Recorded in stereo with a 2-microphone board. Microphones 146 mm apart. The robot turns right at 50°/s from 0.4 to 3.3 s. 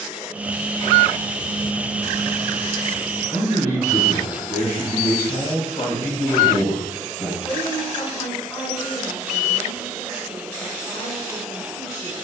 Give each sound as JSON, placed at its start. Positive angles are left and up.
{"t": 3.3, "sound": "a man speaking", "side_deg": 45, "distance_m": 2.0}
{"t": 7.4, "sound": "a woman speaking", "side_deg": 20, "distance_m": 1.5}